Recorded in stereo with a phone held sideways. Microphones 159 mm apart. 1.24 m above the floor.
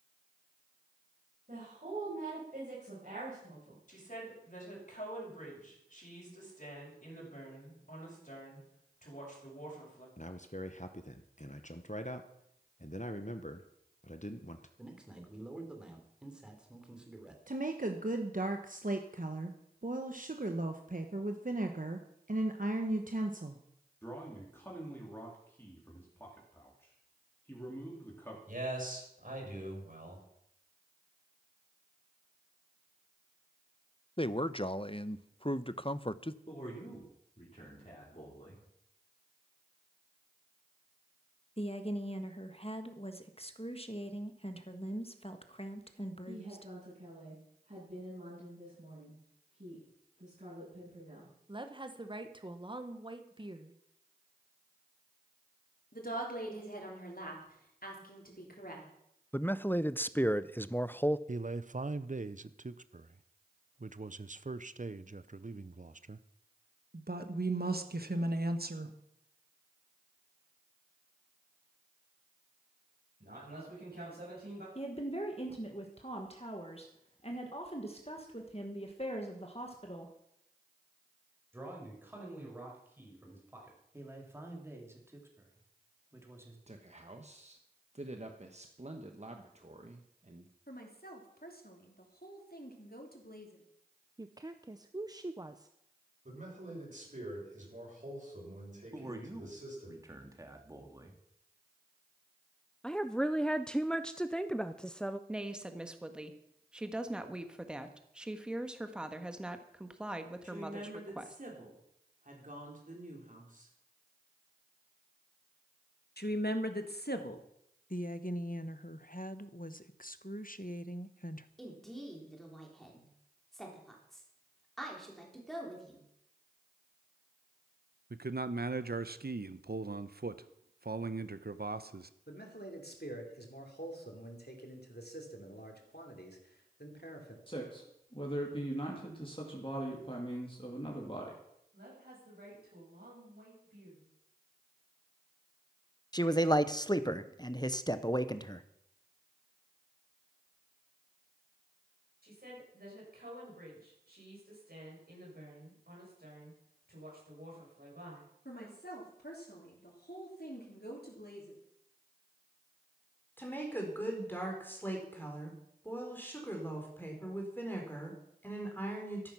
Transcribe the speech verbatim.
The whole metaphysics of Aristotle. She said that at Cowan Bridge she used to stand in the burn on a stern to watch the water flow. And I was very happy then, and I jumped right up. And then I remembered, but I didn't want to. The next night we lowered the lamp and sat smoking cigarettes. To make a good dark slate color, boil sugar loaf paper with vinegar in an iron utensil. Drawing a cunningly wrought key from his pocket pouch, he removed the cover. Yes, I do, well. They were jolly and proved a comfort to... Who were you? Returned Tad boldly. The agony in her head was excruciating, and her limbs felt cramped and bruised. He had gone to Calais, had been in London this morning. He, the Scarlet Pimpernel. Lev has the right to a long white beard. The dog laid his head on her lap, asking to be caressed. But methylated spirit is more whole. He lay five days at Tewkesbury, which was his first stage after leaving Gloucester. But we must give him an answer. Not unless we can count seventeen. But he had been very intimate with Tom Towers, and had often discussed with him the affairs of the hospital. Drawing a cunningly wrought key from his pocket. He lay five days at Tewkesbury, which was his... Took a house, fitted up a splendid laboratory, and... For myself, personally, the whole thing can go to blazes. You can't guess who she was. But methylated spirit is more wholesome when taken Who are into you? the system. Returned Tad boldly. I have really had too much to think about to settle. Nay, said Miss Woodley. She does not weep for that. She fears her father has not complied with her she mother's request. That Sybil had gone to the new house. She remembered that Sybil... The agony in her head was excruciating, and... Indeed, little white hen, said the fox. I should like to go with you. We could not manage our ski and pulled on foot, falling into crevasses. But methylated spirit is more wholesome when taken into the system in large quantities than paraffin. Six. Whether it be united to such a body by means of another body. Lev has the right to a long white beard. She was a light sleeper, and his step awakened her. She said that at Cowan Bridge she used to stand in the burn on a stern to watch the water flow by. For myself, personally, the whole thing can go to blazes. To make a good dark slate color, boil sugar loaf paper with vinegar in an iron utensil.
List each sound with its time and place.
1.5 s a woman speaking: 65° right (ahead or behind), 6 m
3.9 s a woman speaking: 50° left (ahead or behind), 5.5 m
10.2 s a man speaking: 50° left (ahead or behind), 0.8 m
14.8 s a man speaking: 5° right (ahead or behind), 3 m
17.5 s a woman speaking: 55° right (ahead or behind), 1.1 m
24.0 s a man speaking: 15° left (ahead or behind), 3 m
28.5 s a man speaking: 60° right (ahead or behind), 7.5 m
34.2 s a man speaking: 35° left (ahead or behind), 0.6 m
36.5 s a man speaking: 40° left (ahead or behind), 3.5 m
41.6 s a woman speaking: 35° left (ahead or behind), 1.5 m
46.3 s a woman speaking: 50° right (ahead or behind), 9.5 m
51.5 s a woman speaking: 30° right (ahead or behind), 1.2 m
55.9 s a woman speaking: 65° left (ahead or behind), 4 m
59.3 s a man speaking: 15° left (ahead or behind), 0.5 m
61.3 s a man speaking: 50° right (ahead or behind), 0.6 m
66.9 s a woman speaking: 75° right (ahead or behind), 1.4 m
73.2 s a man speaking: 80° right, 7.5 m
74.8 s a woman speaking: 40° left (ahead or behind), 1.5 m
81.5 s a man speaking: 15° right (ahead or behind), 5 m
83.9 s a man speaking: 15° right (ahead or behind), 3 m
86.7 s a man speaking: 45° right (ahead or behind), 1.1 m
90.7 s a woman speaking: 70° left (ahead or behind), 3 m
94.2 s a woman speaking: 25° right (ahead or behind), 0.7 m
96.2 s a man speaking: 55° right (ahead or behind), 6.5 m
98.9 s a man speaking: 20° right (ahead or behind), 2 m
102.8 s a woman speaking: 5° left (ahead or behind), 0.5 m
105.3 s a woman speaking: 5° right (ahead or behind), 1.4 m
110.4 s a woman speaking: 55° right (ahead or behind), 4 m
116.2 s a woman speaking: 85° left, 1.4 m
117.9 s a woman speaking: 60° left (ahead or behind), 0.9 m
121.6 s a woman speaking: 5° left (ahead or behind), 3.5 m
128.1 s a man speaking: 75° right (ahead or behind), 0.7 m
132.3 s a man speaking: 85° left, 3 m
137.5 s a man speaking: 35° left (ahead or behind), 2.5 m
141.7 s a woman speaking: 85° right, 8 m
146.1 s a man speaking: 25° left (ahead or behind), 0.8 m
152.2 s a woman speaking: 75° right (ahead or behind), 7.5 m
158.4 s a woman speaking: 80° left, 3 m
163.4 s a woman speaking: 15° left (ahead or behind), 4 m